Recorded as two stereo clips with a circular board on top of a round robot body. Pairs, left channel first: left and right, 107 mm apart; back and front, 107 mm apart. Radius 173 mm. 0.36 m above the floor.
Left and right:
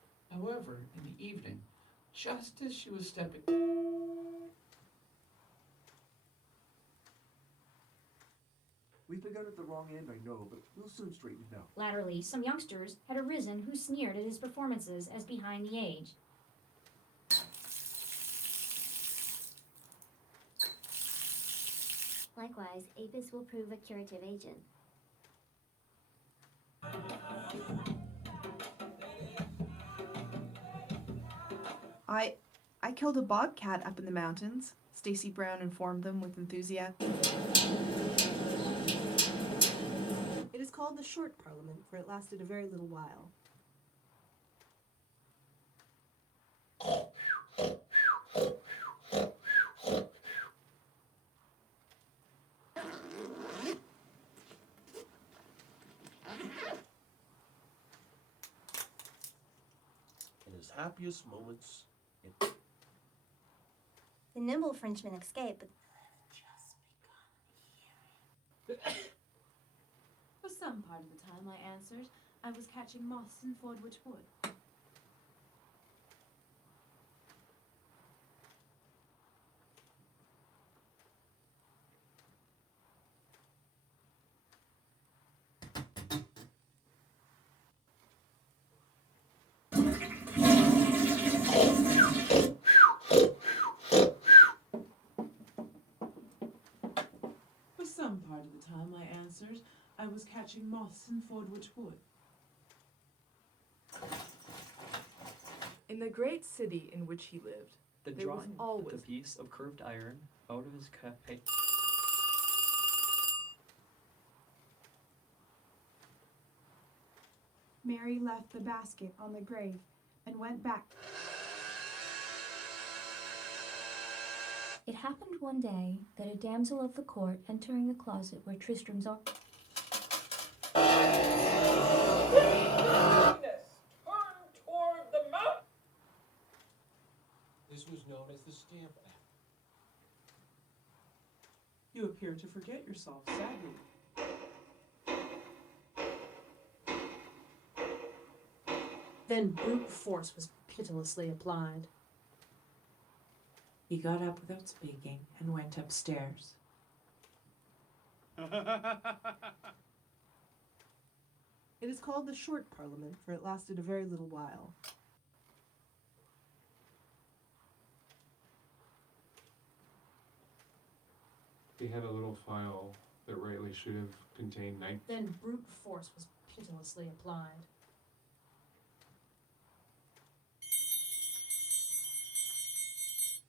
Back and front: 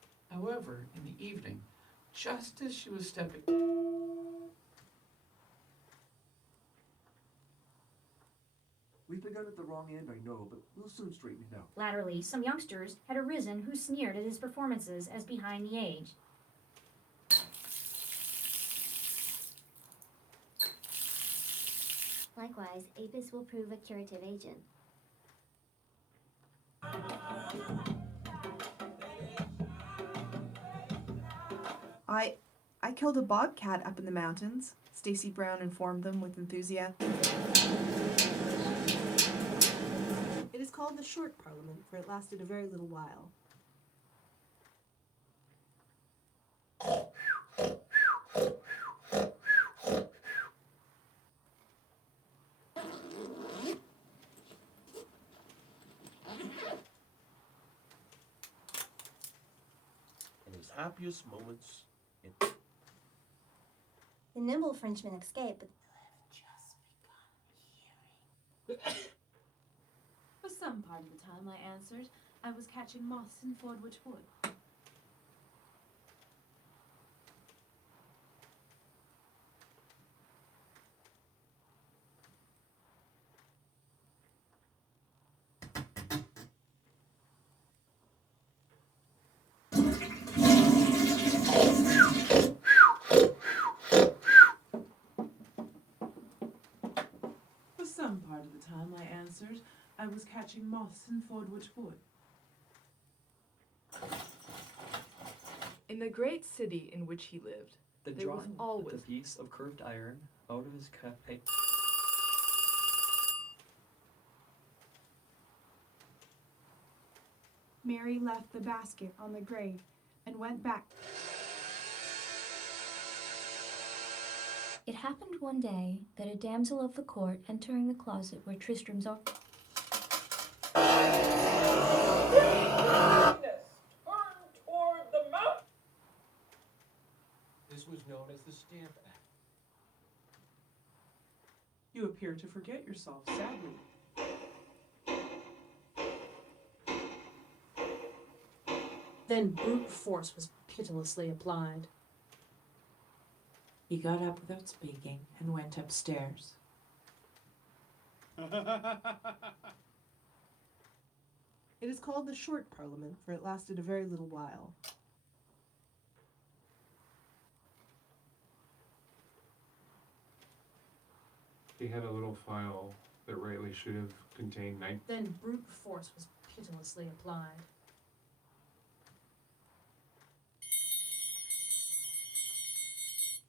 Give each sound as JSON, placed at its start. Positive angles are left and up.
{"t": 0.3, "sound": "a woman speaking", "azimuth_deg": 90, "distance_m": 1.8}
{"t": 3.5, "sound": "dishes clattering", "azimuth_deg": 175, "distance_m": 0.9}
{"t": 9.1, "sound": "a man speaking", "azimuth_deg": -135, "distance_m": 1.3}
{"t": 11.8, "sound": "a woman speaking", "azimuth_deg": 105, "distance_m": 1.9}
{"t": 17.3, "sound": "a running tap", "azimuth_deg": -55, "distance_m": 0.5}
{"t": 22.4, "sound": "a woman speaking", "azimuth_deg": 45, "distance_m": 1.1}
{"t": 26.8, "sound": "singing", "azimuth_deg": 85, "distance_m": 1.8}
{"t": 32.1, "sound": "a woman speaking", "azimuth_deg": 155, "distance_m": 0.8}
{"t": 37.0, "sound": "knocking", "azimuth_deg": 80, "distance_m": 1.5}
{"t": 40.5, "sound": "a woman speaking", "azimuth_deg": -130, "distance_m": 0.8}
{"t": 46.8, "sound": "snoring", "azimuth_deg": 110, "distance_m": 1.3}
{"t": 52.8, "sound": "a zipper", "azimuth_deg": -170, "distance_m": 0.7}
{"t": 58.4, "sound": "a crack", "azimuth_deg": 150, "distance_m": 1.0}
{"t": 60.5, "sound": "a man speaking", "azimuth_deg": -70, "distance_m": 0.9}
{"t": 62.4, "sound": "a snare drum", "azimuth_deg": 80, "distance_m": 1.9}
{"t": 64.3, "sound": "a woman speaking", "azimuth_deg": 0, "distance_m": 1.0}
{"t": 65.8, "sound": "whispering", "azimuth_deg": -145, "distance_m": 1.4}
{"t": 68.7, "sound": "a sneeze", "azimuth_deg": -140, "distance_m": 0.9}
{"t": 70.4, "sound": "a woman speaking", "azimuth_deg": 135, "distance_m": 1.5}
{"t": 74.4, "sound": "chopping", "azimuth_deg": 135, "distance_m": 1.4}
{"t": 85.6, "sound": "a zipper", "azimuth_deg": 125, "distance_m": 1.8}
{"t": 89.7, "sound": "a toilet flushing", "azimuth_deg": -145, "distance_m": 1.1}
{"t": 91.5, "sound": "snoring", "azimuth_deg": 100, "distance_m": 0.9}
{"t": 94.7, "sound": "running footsteps", "azimuth_deg": -130, "distance_m": 0.6}
{"t": 97.8, "sound": "a woman speaking", "azimuth_deg": 120, "distance_m": 1.6}
{"t": 103.9, "sound": "a rattle", "azimuth_deg": 140, "distance_m": 2.0}
{"t": 105.9, "sound": "a woman speaking", "azimuth_deg": -120, "distance_m": 0.8}
{"t": 108.0, "sound": "a man speaking", "azimuth_deg": -160, "distance_m": 1.4}
{"t": 111.5, "sound": "a phone ringing", "azimuth_deg": -130, "distance_m": 1.2}
{"t": 117.8, "sound": "a woman speaking", "azimuth_deg": -85, "distance_m": 1.2}
{"t": 120.9, "sound": "a blender", "azimuth_deg": -5, "distance_m": 0.6}
{"t": 124.9, "sound": "a woman speaking", "azimuth_deg": -95, "distance_m": 1.0}
{"t": 129.3, "sound": "a dropped coin", "azimuth_deg": 65, "distance_m": 0.6}
{"t": 130.8, "sound": "a zipper", "azimuth_deg": 120, "distance_m": 1.5}
{"t": 132.3, "sound": "a shout", "azimuth_deg": -5, "distance_m": 1.4}
{"t": 137.7, "sound": "a man speaking", "azimuth_deg": 105, "distance_m": 1.9}
{"t": 141.9, "sound": "a woman speaking", "azimuth_deg": 90, "distance_m": 1.6}
{"t": 143.3, "sound": "ticking", "azimuth_deg": -160, "distance_m": 1.1}
{"t": 149.3, "sound": "a woman speaking", "azimuth_deg": 140, "distance_m": 1.5}
{"t": 153.9, "sound": "a woman speaking", "azimuth_deg": 140, "distance_m": 1.2}
{"t": 158.3, "sound": "laughter", "azimuth_deg": 170, "distance_m": 1.1}
{"t": 161.8, "sound": "a woman speaking", "azimuth_deg": -125, "distance_m": 1.4}
{"t": 164.8, "sound": "a camera shutter", "azimuth_deg": 165, "distance_m": 1.0}
{"t": 171.8, "sound": "a man speaking", "azimuth_deg": 110, "distance_m": 1.8}
{"t": 175.1, "sound": "a woman speaking", "azimuth_deg": 130, "distance_m": 2.0}
{"t": 180.6, "sound": "a bell", "azimuth_deg": -120, "distance_m": 1.2}